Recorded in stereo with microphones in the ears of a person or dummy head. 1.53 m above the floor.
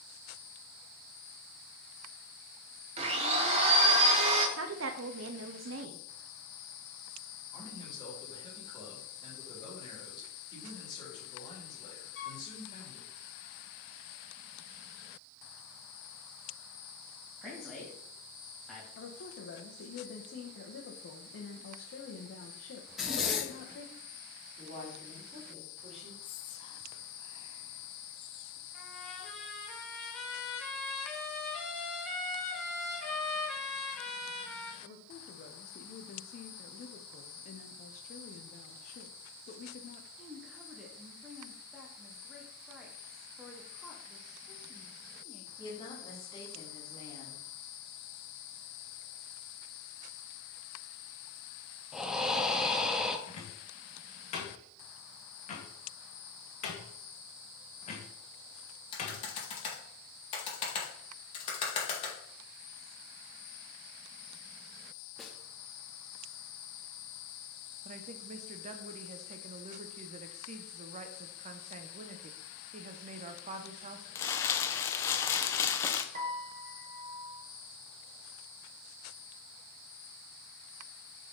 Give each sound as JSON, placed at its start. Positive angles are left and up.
{"t": 3.0, "sound": "a blender", "side_deg": -35, "distance_m": 1.0}
{"t": 4.6, "sound": "a woman speaking", "side_deg": -85, "distance_m": 0.7}
{"t": 7.5, "sound": "a man speaking", "side_deg": 25, "distance_m": 3.0}
{"t": 12.2, "sound": "a flute", "side_deg": 65, "distance_m": 0.9}
{"t": 17.4, "sound": "a man speaking", "side_deg": 0, "distance_m": 2.5}
{"t": 18.9, "sound": "a woman speaking", "side_deg": 65, "distance_m": 1.1}
{"t": 22.9, "sound": "a zipper", "side_deg": 0, "distance_m": 1.4}
{"t": 24.6, "sound": "a woman speaking", "side_deg": -45, "distance_m": 2.5}
{"t": 26.2, "sound": "whispering", "side_deg": 35, "distance_m": 0.9}
{"t": 28.7, "sound": "a trumpet", "side_deg": 5, "distance_m": 1.8}
{"t": 34.8, "sound": "a woman speaking", "side_deg": 50, "distance_m": 0.7}
{"t": 40.2, "sound": "a woman speaking", "side_deg": -5, "distance_m": 1.0}
{"t": 45.6, "sound": "a woman speaking", "side_deg": 20, "distance_m": 2.0}
{"t": 51.9, "sound": "breathing", "side_deg": 0, "distance_m": 0.6}
{"t": 53.3, "sound": "a cupboard door", "side_deg": 35, "distance_m": 1.1}
{"t": 58.9, "sound": "typing on a keyboard", "side_deg": 35, "distance_m": 2.0}
{"t": 65.2, "sound": "a snare drum", "side_deg": 5, "distance_m": 1.0}
{"t": 67.8, "sound": "a woman speaking", "side_deg": -50, "distance_m": 0.7}
{"t": 74.2, "sound": "crumpling", "side_deg": 15, "distance_m": 0.6}
{"t": 76.1, "sound": "a piano", "side_deg": -40, "distance_m": 1.3}